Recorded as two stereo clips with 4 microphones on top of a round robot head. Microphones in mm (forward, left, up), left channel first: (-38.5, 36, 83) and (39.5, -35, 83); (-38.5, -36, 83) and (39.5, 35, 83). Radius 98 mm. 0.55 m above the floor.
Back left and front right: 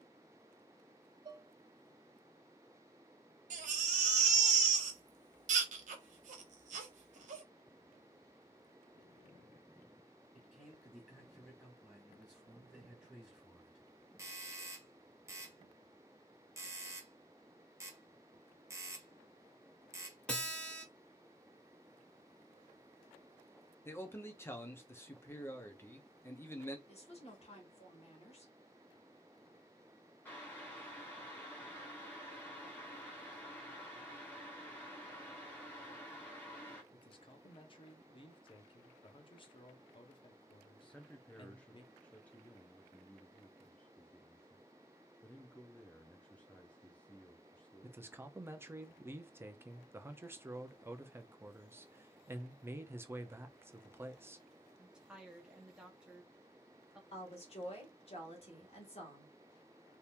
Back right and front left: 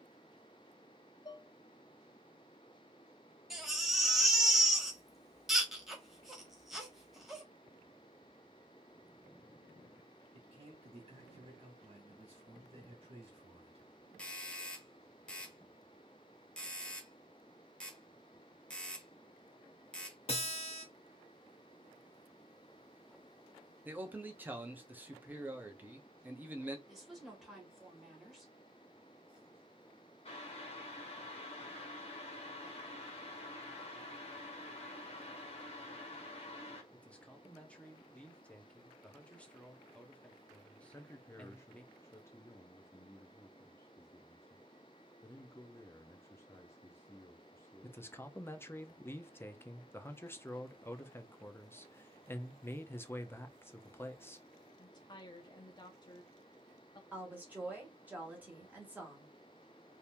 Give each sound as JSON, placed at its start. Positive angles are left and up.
{"t": 1.2, "sound": "dishes clattering", "azimuth_deg": -85, "distance_m": 0.8}
{"t": 3.5, "sound": "a baby crying", "azimuth_deg": -45, "distance_m": 0.9}
{"t": 10.3, "sound": "a man speaking", "azimuth_deg": 55, "distance_m": 2.0}
{"t": 14.2, "sound": "a doorbell", "azimuth_deg": -70, "distance_m": 1.1}
{"t": 20.3, "sound": "a guitar", "azimuth_deg": -140, "distance_m": 1.8}
{"t": 23.9, "sound": "a man speaking", "azimuth_deg": 95, "distance_m": 1.0}
{"t": 26.9, "sound": "a woman speaking", "azimuth_deg": 130, "distance_m": 2.0}
{"t": 30.2, "sound": "boiling", "azimuth_deg": -150, "distance_m": 1.6}
{"t": 36.9, "sound": "a man speaking", "azimuth_deg": 145, "distance_m": 1.1}
{"t": 40.8, "sound": "a man speaking", "azimuth_deg": -160, "distance_m": 0.8}
{"t": 47.8, "sound": "a man speaking", "azimuth_deg": -90, "distance_m": 0.8}
{"t": 54.8, "sound": "a woman speaking", "azimuth_deg": -120, "distance_m": 0.7}
{"t": 57.1, "sound": "a woman speaking", "azimuth_deg": 115, "distance_m": 2.0}